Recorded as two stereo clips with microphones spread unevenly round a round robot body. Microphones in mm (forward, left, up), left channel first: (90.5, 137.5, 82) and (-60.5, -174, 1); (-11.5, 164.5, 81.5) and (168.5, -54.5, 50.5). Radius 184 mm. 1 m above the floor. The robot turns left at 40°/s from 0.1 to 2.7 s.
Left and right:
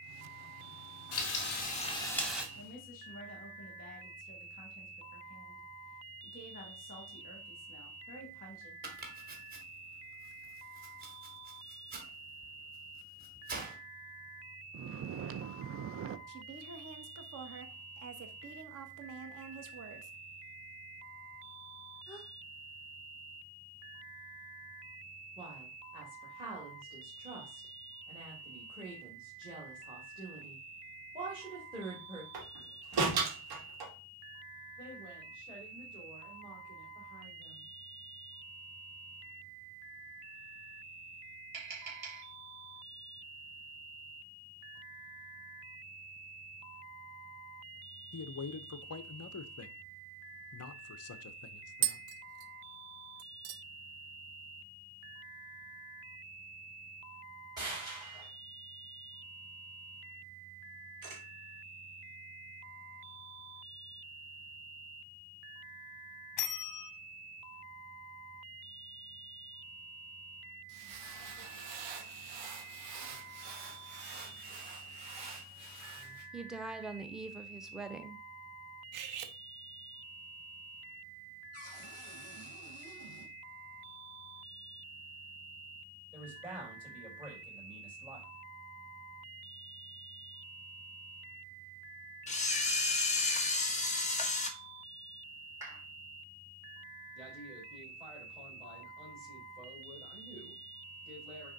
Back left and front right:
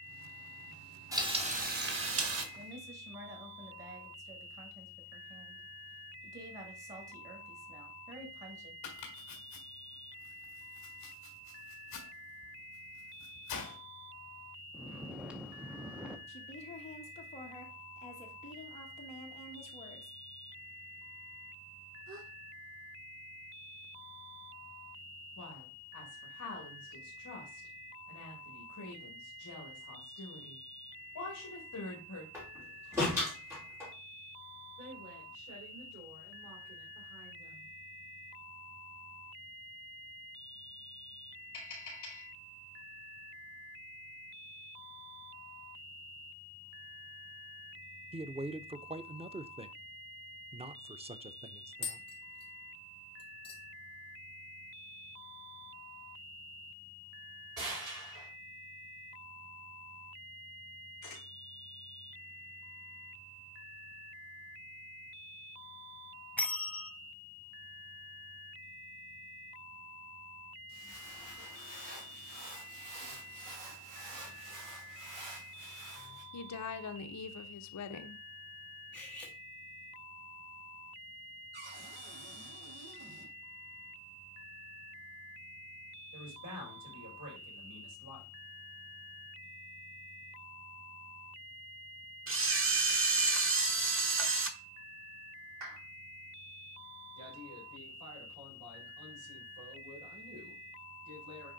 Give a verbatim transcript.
When Missus Shimarda opened the bag and stirred the contents with her hand, it gave out a salty, earthy smell, very pungent. She beat her hands before her, as if beating off the man and his words. While, as for Hallin's distrust and Anthony Craven's jealous hostility, why should a third person... They went, shutting the door and locking it behind them. He had waited for quite another thing, not for such a thing as that. He died on the eve of his wedding. There is bound to be a break in the meanest lot. The idea of being fired upon by an unseen foe would, I knew, give Lair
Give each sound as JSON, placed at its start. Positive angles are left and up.
{"t": 1.1, "sound": "frying", "azimuth_deg": 30, "distance_m": 1.4}
{"t": 2.5, "sound": "a woman speaking", "azimuth_deg": 0, "distance_m": 2.0}
{"t": 8.8, "sound": "chopping", "azimuth_deg": 175, "distance_m": 1.5}
{"t": 14.7, "sound": "snoring", "azimuth_deg": -130, "distance_m": 0.6}
{"t": 16.3, "sound": "a woman speaking", "azimuth_deg": -160, "distance_m": 1.3}
{"t": 22.1, "sound": "a gasp", "azimuth_deg": -30, "distance_m": 1.8}
{"t": 25.4, "sound": "a woman speaking", "azimuth_deg": 175, "distance_m": 1.8}
{"t": 32.3, "sound": "a door slam", "azimuth_deg": -135, "distance_m": 2.5}
{"t": 34.8, "sound": "a woman speaking", "azimuth_deg": -20, "distance_m": 2.5}
{"t": 41.5, "sound": "tapping", "azimuth_deg": -155, "distance_m": 4.5}
{"t": 48.1, "sound": "a man speaking", "azimuth_deg": 10, "distance_m": 0.7}
{"t": 51.8, "sound": "tapping", "azimuth_deg": -155, "distance_m": 0.7}
{"t": 57.6, "sound": "a gunshot", "azimuth_deg": -35, "distance_m": 5.5}
{"t": 61.0, "sound": "a camera shutter", "azimuth_deg": -170, "distance_m": 3.5}
{"t": 66.4, "sound": "a bell", "azimuth_deg": 45, "distance_m": 0.7}
{"t": 70.7, "sound": "footsteps", "azimuth_deg": -160, "distance_m": 2.0}
{"t": 76.3, "sound": "a woman speaking", "azimuth_deg": 160, "distance_m": 0.7}
{"t": 78.9, "sound": "cutlery clinking", "azimuth_deg": -145, "distance_m": 0.9}
{"t": 81.5, "sound": "a cupboard door", "azimuth_deg": -5, "distance_m": 4.0}
{"t": 86.1, "sound": "a man speaking", "azimuth_deg": -35, "distance_m": 5.5}
{"t": 92.3, "sound": "a camera shutter", "azimuth_deg": -10, "distance_m": 1.2}
{"t": 95.6, "sound": "a clap", "azimuth_deg": -35, "distance_m": 5.0}
{"t": 97.2, "sound": "a man speaking", "azimuth_deg": -30, "distance_m": 4.5}